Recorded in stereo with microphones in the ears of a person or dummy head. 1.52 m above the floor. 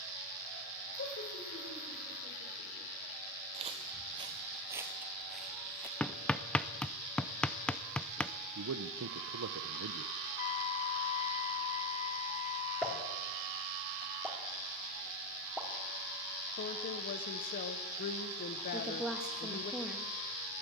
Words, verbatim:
You wouldn't think it to look at him, did you? Thornton was himself bruised and battered. Like a blast from the corner.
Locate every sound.
0.9 s laughter: 60° left (ahead or behind), 7.5 m; by 2.9 s 75° left (ahead or behind), 5.5 m
3.5 s footsteps: 35° right (ahead or behind), 2.5 m; by 5.9 s 5° left (ahead or behind), 1.6 m
6.0 s hammering: 5° left (ahead or behind), 0.6 m
8.6 s a man speaking: 80° right, 0.9 m
10.4 s a flute: 40° left (ahead or behind), 1.5 m
12.8 s a pop: centre (ahead or behind), 3.5 m
16.6 s a woman speaking: 45° left (ahead or behind), 1.5 m
18.7 s a woman speaking: 5° right (ahead or behind), 2 m